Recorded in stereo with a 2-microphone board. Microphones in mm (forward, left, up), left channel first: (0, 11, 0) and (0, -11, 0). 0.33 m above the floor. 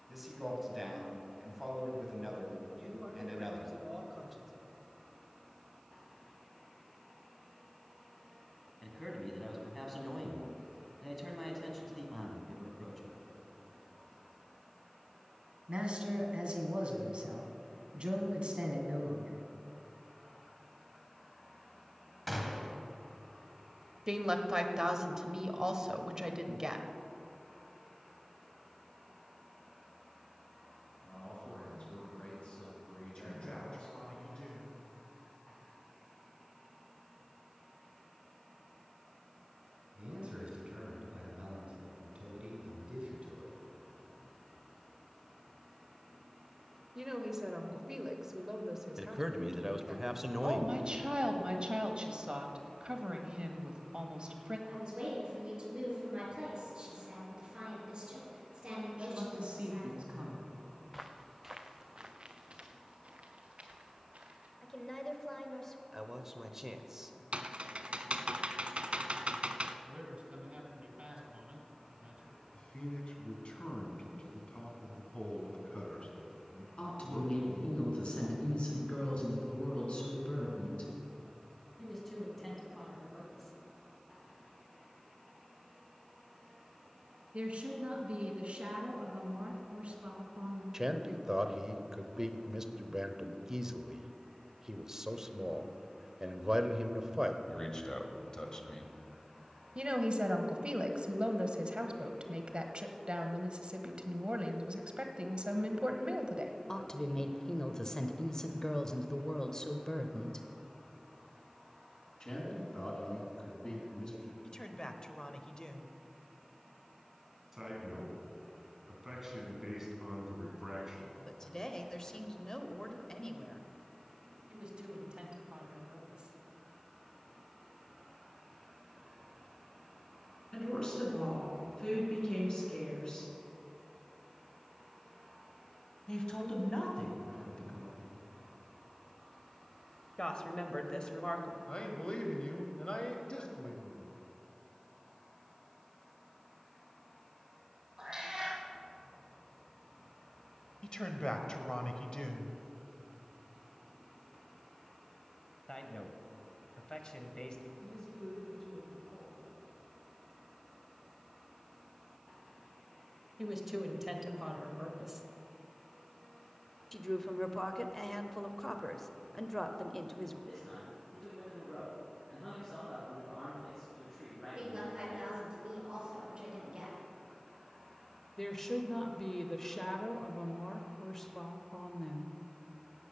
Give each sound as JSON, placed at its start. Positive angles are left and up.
{"t": 0.1, "sound": "a man speaking", "side_deg": -5, "distance_m": 2.5}
{"t": 2.8, "sound": "a man speaking", "side_deg": -5, "distance_m": 1.9}
{"t": 8.8, "sound": "a man speaking", "side_deg": 5, "distance_m": 2.5}
{"t": 15.7, "sound": "a man speaking", "side_deg": -55, "distance_m": 2.5}
{"t": 22.3, "sound": "a gunshot", "side_deg": -5, "distance_m": 1.6}
{"t": 24.1, "sound": "a woman speaking", "side_deg": -30, "distance_m": 1.2}
{"t": 31.0, "sound": "a man speaking", "side_deg": 65, "distance_m": 5.5}
{"t": 33.0, "sound": "a man speaking", "side_deg": 45, "distance_m": 5.0}
{"t": 40.0, "sound": "a man speaking", "side_deg": -65, "distance_m": 3.0}
{"t": 47.0, "sound": "a woman speaking", "side_deg": -20, "distance_m": 1.2}
{"t": 49.0, "sound": "a man speaking", "side_deg": -15, "distance_m": 0.9}
{"t": 50.4, "sound": "a woman speaking", "side_deg": -45, "distance_m": 1.6}
{"t": 54.7, "sound": "a woman speaking", "side_deg": -45, "distance_m": 5.5}
{"t": 59.0, "sound": "a woman speaking", "side_deg": -65, "distance_m": 2.5}
{"t": 60.9, "sound": "footsteps", "side_deg": 5, "distance_m": 1.3}
{"t": 64.6, "sound": "a woman speaking", "side_deg": 20, "distance_m": 1.2}
{"t": 65.9, "sound": "a man speaking", "side_deg": -20, "distance_m": 1.0}
{"t": 67.3, "sound": "typing on a keyboard", "side_deg": -70, "distance_m": 0.8}
{"t": 69.8, "sound": "a man speaking", "side_deg": -60, "distance_m": 2.5}
{"t": 72.5, "sound": "a man speaking", "side_deg": 55, "distance_m": 2.5}
{"t": 76.8, "sound": "a woman speaking", "side_deg": 55, "distance_m": 4.0}
{"t": 81.8, "sound": "a woman speaking", "side_deg": 5, "distance_m": 3.5}
{"t": 87.3, "sound": "a woman speaking", "side_deg": -70, "distance_m": 3.0}
{"t": 90.7, "sound": "a man speaking", "side_deg": -25, "distance_m": 0.9}
{"t": 97.5, "sound": "a man speaking", "side_deg": 30, "distance_m": 1.5}
{"t": 99.8, "sound": "a woman speaking", "side_deg": -50, "distance_m": 1.3}
{"t": 106.7, "sound": "a woman speaking", "side_deg": 25, "distance_m": 0.9}
{"t": 112.2, "sound": "a man speaking", "side_deg": 50, "distance_m": 3.0}
{"t": 114.4, "sound": "a man speaking", "side_deg": 35, "distance_m": 1.1}
{"t": 117.5, "sound": "a man speaking", "side_deg": -20, "distance_m": 3.5}
{"t": 121.3, "sound": "a woman speaking", "side_deg": 30, "distance_m": 1.2}
{"t": 124.5, "sound": "a woman speaking", "side_deg": -50, "distance_m": 2.0}
{"t": 130.5, "sound": "a woman speaking", "side_deg": 35, "distance_m": 4.0}
{"t": 136.1, "sound": "a man speaking", "side_deg": 55, "distance_m": 2.5}
{"t": 140.2, "sound": "a woman speaking", "side_deg": 40, "distance_m": 1.4}
{"t": 141.7, "sound": "a man speaking", "side_deg": 45, "distance_m": 1.3}
{"t": 148.0, "sound": "a cat meowing", "side_deg": -35, "distance_m": 3.5}
{"t": 150.8, "sound": "a man speaking", "side_deg": 40, "distance_m": 1.4}
{"t": 155.7, "sound": "a man speaking", "side_deg": 35, "distance_m": 1.4}
{"t": 157.8, "sound": "a woman speaking", "side_deg": 25, "distance_m": 5.5}
{"t": 163.4, "sound": "a woman speaking", "side_deg": -15, "distance_m": 1.7}
{"t": 166.9, "sound": "a woman speaking", "side_deg": 10, "distance_m": 0.8}
{"t": 170.4, "sound": "a man speaking", "side_deg": 10, "distance_m": 3.5}
{"t": 174.6, "sound": "a woman speaking", "side_deg": -45, "distance_m": 6.0}
{"t": 178.4, "sound": "a woman speaking", "side_deg": 15, "distance_m": 0.9}